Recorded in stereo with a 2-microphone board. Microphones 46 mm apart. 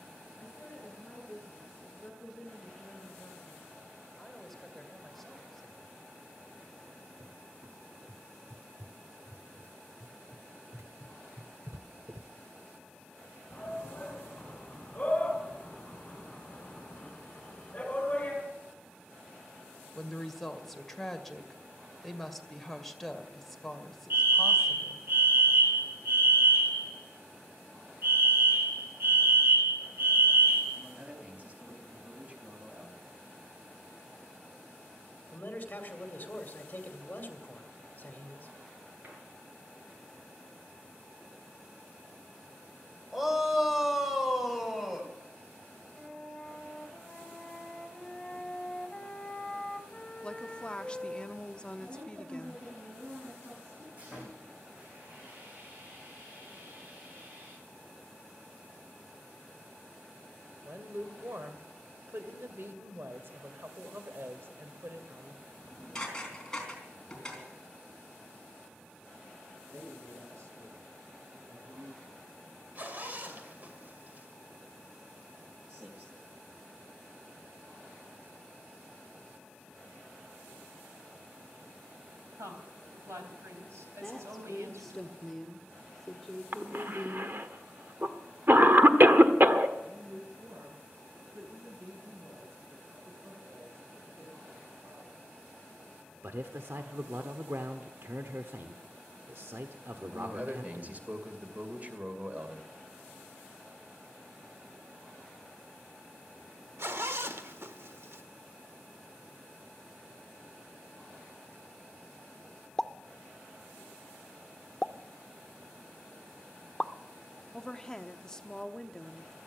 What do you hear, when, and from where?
0.4 s a woman speaking: centre (ahead or behind), 5.5 m
4.2 s a man speaking: 5° left (ahead or behind), 2.5 m
7.2 s a cupboard door: 75° right (ahead or behind), 1.0 m
13.5 s a shout: 25° left (ahead or behind), 6 m
19.9 s a woman speaking: 5° left (ahead or behind), 2.0 m
24.1 s a fire alarm: 50° right (ahead or behind), 3 m
30.8 s a man speaking: 30° right (ahead or behind), 4 m
35.3 s a man speaking: 35° left (ahead or behind), 2.5 m
39.0 s a cupboard door: 45° right (ahead or behind), 6.5 m
43.1 s a shout: 5° right (ahead or behind), 3 m
45.9 s a flute: 15° left (ahead or behind), 1.8 m
50.2 s a woman speaking: 20° left (ahead or behind), 0.7 m
51.8 s a woman speaking: 45° right (ahead or behind), 6 m
54.0 s sawing: 30° right (ahead or behind), 9 m
60.6 s a woman speaking: 55° right (ahead or behind), 1.9 m
65.6 s dishes clattering: 15° left (ahead or behind), 4 m
69.7 s a man speaking: 85° right, 8.5 m
72.8 s a zipper: 40° right (ahead or behind), 2.5 m
75.7 s a man speaking: 40° right (ahead or behind), 6 m
82.4 s a woman speaking: 75° right (ahead or behind), 3.5 m
84.0 s a woman speaking: 10° left (ahead or behind), 1.3 m
86.5 s a cough: 45° right (ahead or behind), 1.4 m
89.8 s a woman speaking: 55° right (ahead or behind), 7.5 m
96.2 s a man speaking: 55° right (ahead or behind), 1.1 m
100.1 s a man speaking: 35° right (ahead or behind), 2.5 m
106.8 s a zipper: 60° right (ahead or behind), 1.2 m
112.8 s a pop: 10° left (ahead or behind), 0.6 m
117.5 s a woman speaking: 15° left (ahead or behind), 0.8 m